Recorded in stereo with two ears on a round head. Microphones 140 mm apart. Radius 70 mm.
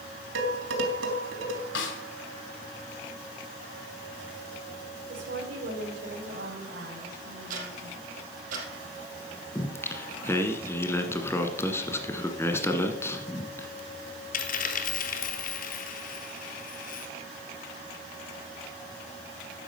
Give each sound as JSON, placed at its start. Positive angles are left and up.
{"t": 0.3, "sound": "dishes clattering", "side_deg": -90, "distance_m": 4.0}
{"t": 1.8, "sound": "a snare drum", "side_deg": 85, "distance_m": 3.0}
{"t": 5.1, "sound": "a woman speaking", "side_deg": -65, "distance_m": 4.0}
{"t": 7.5, "sound": "ticking", "side_deg": -55, "distance_m": 5.0}
{"t": 9.6, "sound": "singing", "side_deg": 15, "distance_m": 1.6}
{"t": 14.3, "sound": "a dropped coin", "side_deg": 55, "distance_m": 1.9}